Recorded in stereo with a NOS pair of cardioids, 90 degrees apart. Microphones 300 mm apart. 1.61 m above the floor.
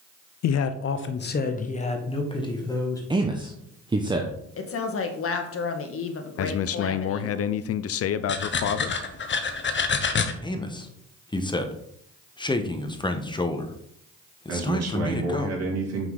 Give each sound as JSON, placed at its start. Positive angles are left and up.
{"t": 0.4, "sound": "a man speaking", "azimuth_deg": 65, "distance_m": 0.8}
{"t": 3.1, "sound": "a man speaking", "azimuth_deg": -15, "distance_m": 0.9}
{"t": 4.6, "sound": "a woman speaking", "azimuth_deg": 50, "distance_m": 1.6}
{"t": 6.4, "sound": "a man speaking", "azimuth_deg": 55, "distance_m": 0.5}
{"t": 8.3, "sound": "breathing", "azimuth_deg": 40, "distance_m": 1.0}
{"t": 10.4, "sound": "a man speaking", "azimuth_deg": 15, "distance_m": 1.2}
{"t": 14.5, "sound": "a man speaking", "azimuth_deg": -55, "distance_m": 3.0}